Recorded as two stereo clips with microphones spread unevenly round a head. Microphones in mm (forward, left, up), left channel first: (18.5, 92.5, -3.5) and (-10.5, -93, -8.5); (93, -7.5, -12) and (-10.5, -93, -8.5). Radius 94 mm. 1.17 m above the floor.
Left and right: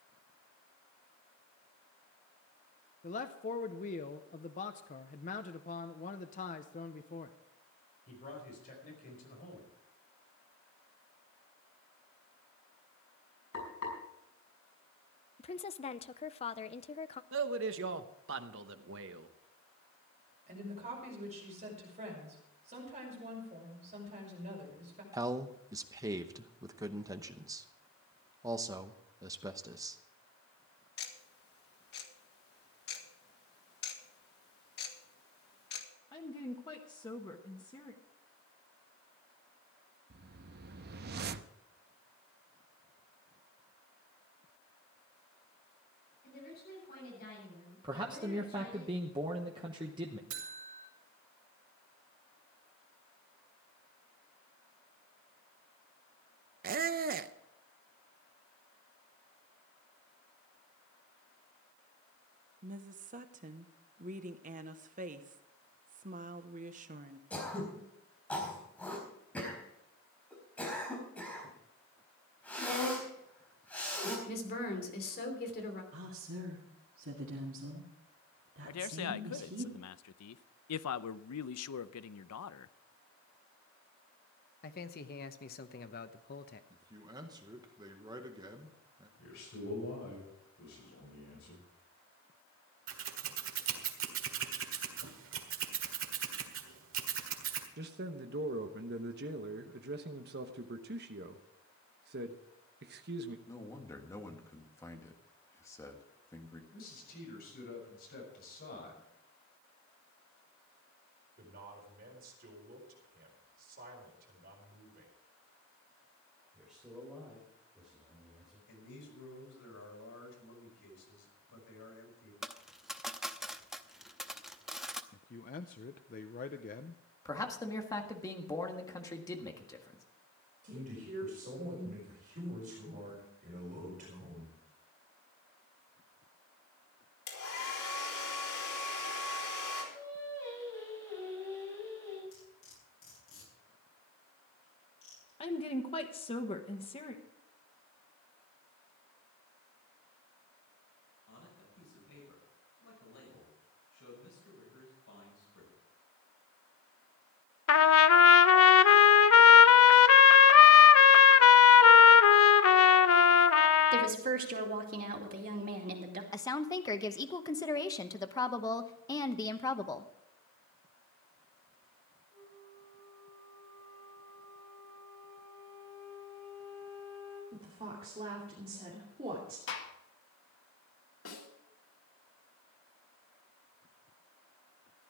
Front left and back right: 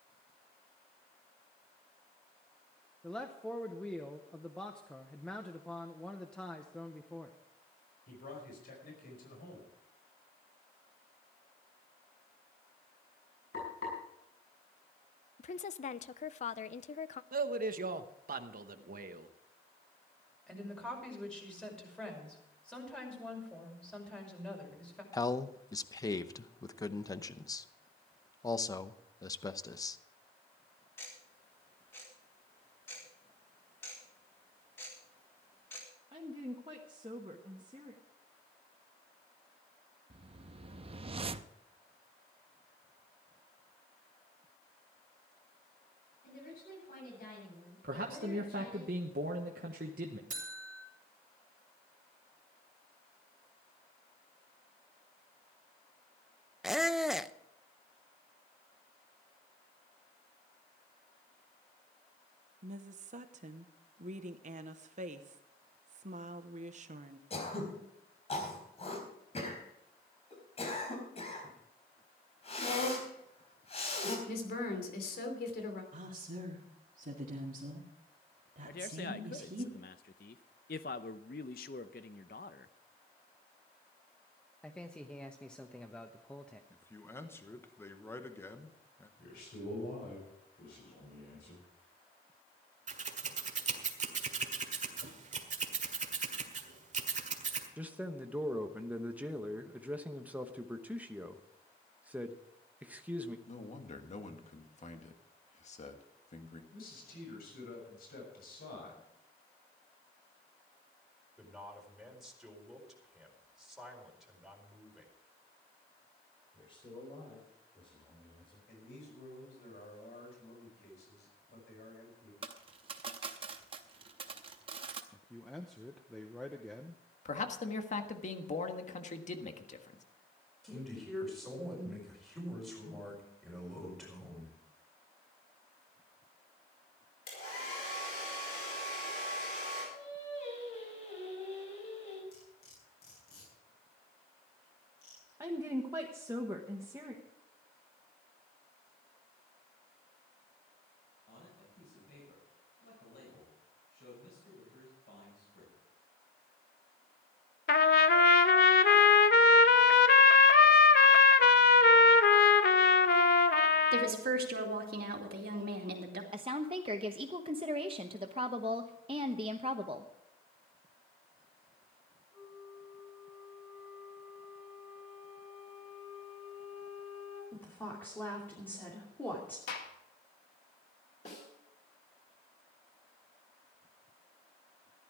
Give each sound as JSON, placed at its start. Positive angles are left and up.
{"t": 3.0, "sound": "a man speaking", "azimuth_deg": 120, "distance_m": 0.7}
{"t": 8.1, "sound": "a man speaking", "azimuth_deg": 30, "distance_m": 4.5}
{"t": 13.5, "sound": "frying", "azimuth_deg": 65, "distance_m": 6.5}
{"t": 15.4, "sound": "a woman speaking", "azimuth_deg": 25, "distance_m": 0.5}
{"t": 17.3, "sound": "a man speaking", "azimuth_deg": -125, "distance_m": 1.0}
{"t": 20.5, "sound": "a woman speaking", "azimuth_deg": -45, "distance_m": 5.5}
{"t": 25.1, "sound": "a man speaking", "azimuth_deg": -25, "distance_m": 0.8}
{"t": 31.0, "sound": "ticking", "azimuth_deg": 115, "distance_m": 1.8}
{"t": 36.1, "sound": "a woman speaking", "azimuth_deg": 150, "distance_m": 1.1}
{"t": 40.1, "sound": "a whoosh", "azimuth_deg": -110, "distance_m": 0.6}
{"t": 46.2, "sound": "a woman speaking", "azimuth_deg": 40, "distance_m": 8.5}
{"t": 47.8, "sound": "a man speaking", "azimuth_deg": -165, "distance_m": 1.0}
{"t": 50.3, "sound": "a buzzer", "azimuth_deg": -115, "distance_m": 3.5}
{"t": 56.6, "sound": "a squeak", "azimuth_deg": -55, "distance_m": 0.5}
{"t": 62.6, "sound": "a woman speaking", "azimuth_deg": -135, "distance_m": 0.9}
{"t": 67.3, "sound": "throat clearing", "azimuth_deg": 0, "distance_m": 4.5}
{"t": 74.3, "sound": "a woman speaking", "azimuth_deg": 40, "distance_m": 3.0}
{"t": 75.9, "sound": "a woman speaking", "azimuth_deg": -120, "distance_m": 1.9}
{"t": 78.7, "sound": "a man speaking", "azimuth_deg": 85, "distance_m": 0.5}
{"t": 84.6, "sound": "a man speaking", "azimuth_deg": 125, "distance_m": 0.9}
{"t": 86.7, "sound": "a man speaking", "azimuth_deg": -30, "distance_m": 1.3}
{"t": 89.2, "sound": "a man speaking", "azimuth_deg": 55, "distance_m": 6.5}
{"t": 92.9, "sound": "scissors", "azimuth_deg": -115, "distance_m": 1.7}
{"t": 97.8, "sound": "a man speaking", "azimuth_deg": -60, "distance_m": 1.1}
{"t": 103.5, "sound": "a man speaking", "azimuth_deg": 5, "distance_m": 1.8}
{"t": 106.7, "sound": "a man speaking", "azimuth_deg": 40, "distance_m": 7.5}
{"t": 111.4, "sound": "a man speaking", "azimuth_deg": -55, "distance_m": 4.5}
{"t": 116.5, "sound": "a man speaking", "azimuth_deg": -10, "distance_m": 4.5}
{"t": 118.7, "sound": "a man speaking", "azimuth_deg": 80, "distance_m": 5.5}
{"t": 122.4, "sound": "a dropped coin", "azimuth_deg": 170, "distance_m": 0.7}
{"t": 125.1, "sound": "a man speaking", "azimuth_deg": 125, "distance_m": 0.5}
{"t": 127.2, "sound": "a man speaking", "azimuth_deg": 5, "distance_m": 1.5}
{"t": 130.6, "sound": "a man speaking", "azimuth_deg": -50, "distance_m": 5.0}
{"t": 137.3, "sound": "a hair dryer", "azimuth_deg": 90, "distance_m": 4.5}
{"t": 139.9, "sound": "singing", "azimuth_deg": 5, "distance_m": 6.0}
{"t": 142.3, "sound": "cutlery clinking", "azimuth_deg": 65, "distance_m": 9.5}
{"t": 145.4, "sound": "a woman speaking", "azimuth_deg": 140, "distance_m": 1.3}
{"t": 151.3, "sound": "a man speaking", "azimuth_deg": 70, "distance_m": 6.0}
{"t": 157.7, "sound": "a trumpet", "azimuth_deg": 70, "distance_m": 0.6}
{"t": 163.9, "sound": "a woman speaking", "azimuth_deg": -145, "distance_m": 2.5}
{"t": 166.3, "sound": "a woman speaking", "azimuth_deg": 155, "distance_m": 0.8}
{"t": 172.3, "sound": "a flute", "azimuth_deg": 0, "distance_m": 6.0}
{"t": 177.5, "sound": "a woman speaking", "azimuth_deg": -35, "distance_m": 2.5}
{"t": 179.7, "sound": "a gunshot", "azimuth_deg": 50, "distance_m": 1.7}
{"t": 181.2, "sound": "a snare drum", "azimuth_deg": 100, "distance_m": 2.5}